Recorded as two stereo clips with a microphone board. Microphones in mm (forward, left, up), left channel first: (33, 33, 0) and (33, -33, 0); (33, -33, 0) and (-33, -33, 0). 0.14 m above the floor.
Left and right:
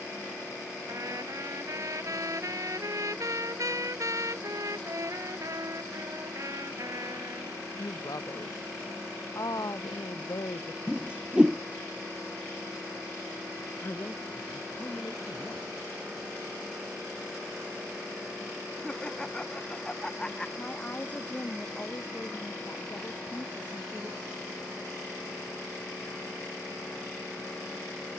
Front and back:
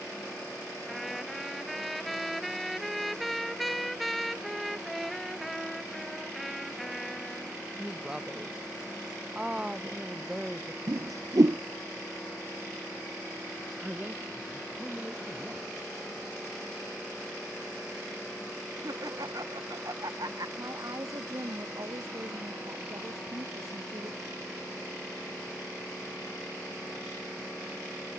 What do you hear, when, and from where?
0.9 s a trumpet: 90° right
7.8 s a woman speaking: 105° left
10.9 s a whoosh: 165° right
13.8 s a man speaking: 115° left
18.8 s laughter: 165° left
20.6 s a woman speaking: 155° left